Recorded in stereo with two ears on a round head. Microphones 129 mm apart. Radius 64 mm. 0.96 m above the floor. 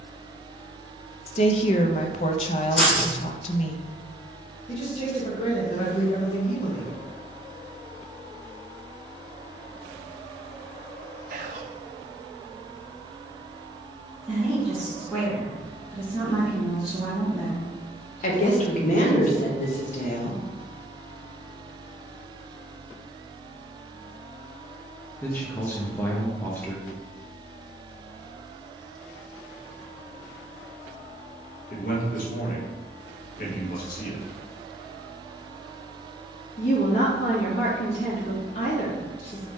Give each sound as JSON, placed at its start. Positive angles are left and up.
{"t": 1.3, "sound": "a woman speaking", "side_deg": 45, "distance_m": 0.5}
{"t": 2.8, "sound": "writing", "side_deg": -5, "distance_m": 1.3}
{"t": 4.7, "sound": "a man speaking", "side_deg": 40, "distance_m": 1.3}
{"t": 11.3, "sound": "whispering", "side_deg": -55, "distance_m": 0.6}
{"t": 14.3, "sound": "a woman speaking", "side_deg": -5, "distance_m": 1.1}
{"t": 18.2, "sound": "a woman speaking", "side_deg": 55, "distance_m": 0.9}
{"t": 25.2, "sound": "a man speaking", "side_deg": 15, "distance_m": 0.7}
{"t": 31.7, "sound": "a man speaking", "side_deg": 60, "distance_m": 1.1}
{"t": 36.6, "sound": "a woman speaking", "side_deg": 55, "distance_m": 1.4}